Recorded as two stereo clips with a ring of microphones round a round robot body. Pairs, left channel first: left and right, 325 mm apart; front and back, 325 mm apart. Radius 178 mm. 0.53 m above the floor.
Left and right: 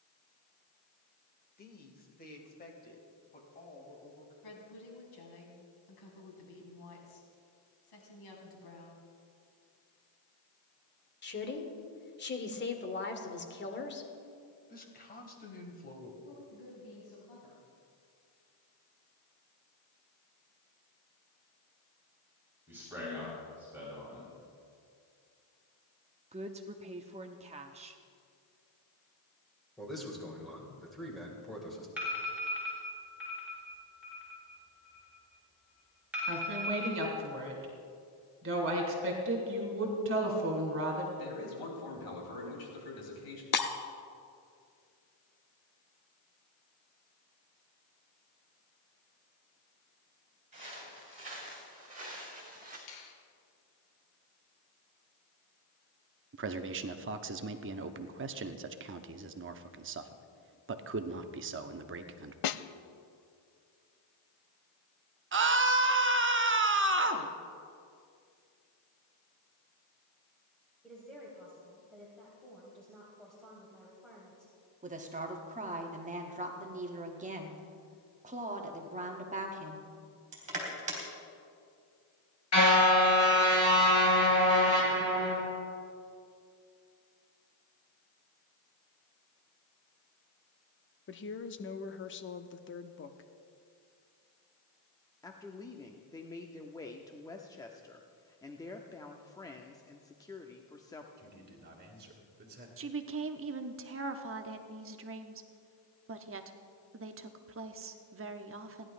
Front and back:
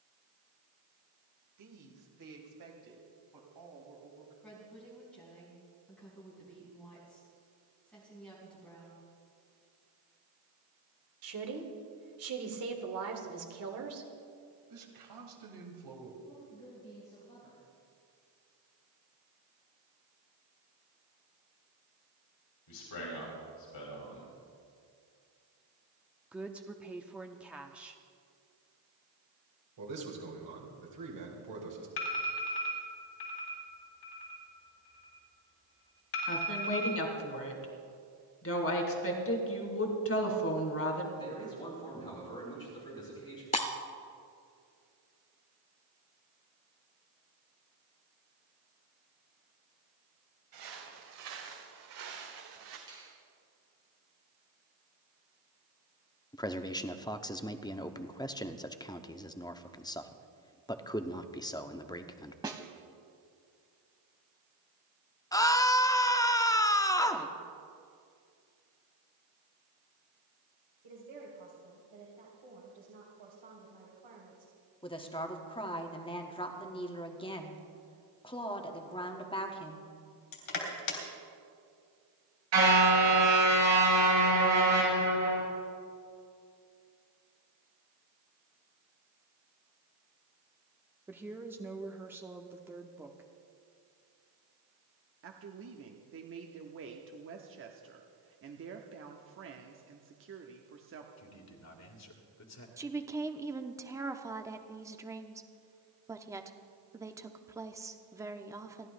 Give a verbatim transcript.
These they expected, but all were overcooked. Spread the pudding with jelly and cover with the beaten whites. Set in the oven to brown. Should he? Should he save the lives of his killers? This constant inflow of What could have been so clever? We sprang up, spent on them. Goods were paid for in cash. While this was going on, the three men, Porthos... I've been waiting up for it. Though I expected you would telephone rather... There is one form, however, in which the fruit is occasionally... Preservation of foxes might be an open question in such counties as Norfolk and Suffolk, but could not be so in the Brake country. It is very possible that if that form does not correspond with my requirements... With a startled cry, the man dropped the needler again, clawed at the ground about him. But here is no rehearsal of the third book. After leaving, they made their way to Westchester, and there found friends and security for several... Judy did not answer, but said... She became even terrified at these dreams, but yet they took place very often.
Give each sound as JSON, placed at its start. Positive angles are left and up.
{"t": 1.6, "sound": "a woman speaking", "azimuth_deg": 150, "distance_m": 2.0}
{"t": 4.4, "sound": "a woman speaking", "azimuth_deg": 85, "distance_m": 4.0}
{"t": 11.2, "sound": "a woman speaking", "azimuth_deg": 140, "distance_m": 1.9}
{"t": 14.7, "sound": "a man speaking", "azimuth_deg": 150, "distance_m": 2.5}
{"t": 16.2, "sound": "a woman speaking", "azimuth_deg": 75, "distance_m": 3.5}
{"t": 22.7, "sound": "a man speaking", "azimuth_deg": -5, "distance_m": 3.5}
{"t": 26.3, "sound": "a woman speaking", "azimuth_deg": -100, "distance_m": 0.7}
{"t": 29.8, "sound": "a man speaking", "azimuth_deg": 180, "distance_m": 3.0}
{"t": 32.0, "sound": "an alarm", "azimuth_deg": -5, "distance_m": 4.0}
{"t": 36.3, "sound": "a woman speaking", "azimuth_deg": -40, "distance_m": 2.5}
{"t": 41.2, "sound": "a man speaking", "azimuth_deg": 80, "distance_m": 4.5}
{"t": 43.5, "sound": "breaking glass", "azimuth_deg": 55, "distance_m": 0.5}
{"t": 50.5, "sound": "footsteps", "azimuth_deg": -160, "distance_m": 6.0}
{"t": 52.9, "sound": "a finger snap", "azimuth_deg": 105, "distance_m": 1.9}
{"t": 56.3, "sound": "a man speaking", "azimuth_deg": -70, "distance_m": 0.7}
{"t": 62.4, "sound": "a snare drum", "azimuth_deg": 100, "distance_m": 0.6}
{"t": 65.3, "sound": "a scream", "azimuth_deg": -75, "distance_m": 0.8}
{"t": 70.8, "sound": "a woman speaking", "azimuth_deg": 180, "distance_m": 3.0}
{"t": 74.8, "sound": "a woman speaking", "azimuth_deg": -55, "distance_m": 1.3}
{"t": 80.3, "sound": "crushing", "azimuth_deg": -20, "distance_m": 3.0}
{"t": 82.5, "sound": "a car horn", "azimuth_deg": 130, "distance_m": 5.5}
{"t": 91.1, "sound": "a woman speaking", "azimuth_deg": 100, "distance_m": 0.8}
{"t": 95.2, "sound": "a woman speaking", "azimuth_deg": 165, "distance_m": 0.9}
{"t": 101.2, "sound": "a man speaking", "azimuth_deg": -30, "distance_m": 2.0}
{"t": 102.8, "sound": "a woman speaking", "azimuth_deg": -105, "distance_m": 0.9}